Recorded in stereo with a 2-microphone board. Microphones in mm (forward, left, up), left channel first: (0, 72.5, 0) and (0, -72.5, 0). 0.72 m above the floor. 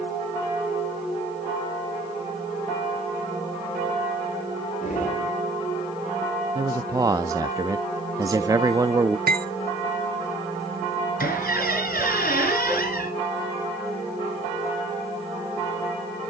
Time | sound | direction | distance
4.8 | breathing | 55° left (ahead or behind) | 3.5 m
6.5 | a man speaking | 25° right (ahead or behind) | 0.5 m
9.3 | cutlery clinking | 85° right | 0.9 m
11.2 | a squeak | 80° left | 3 m